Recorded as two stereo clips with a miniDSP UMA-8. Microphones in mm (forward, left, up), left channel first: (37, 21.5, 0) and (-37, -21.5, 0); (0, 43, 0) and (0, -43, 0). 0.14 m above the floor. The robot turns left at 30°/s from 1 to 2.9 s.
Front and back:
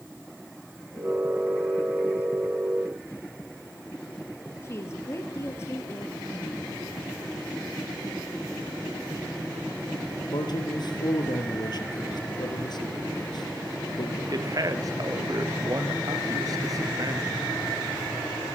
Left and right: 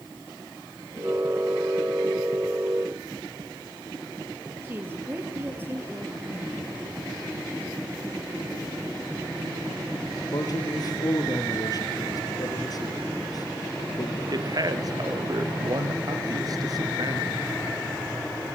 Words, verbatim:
Portuguese full language is progressive use. It has, however, one obvious disadvantage.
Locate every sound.
4.6 s a woman speaking: 25° right, 2.5 m
10.3 s a man speaking: 55° left, 4 m
14.3 s a man speaking: 120° right, 2.5 m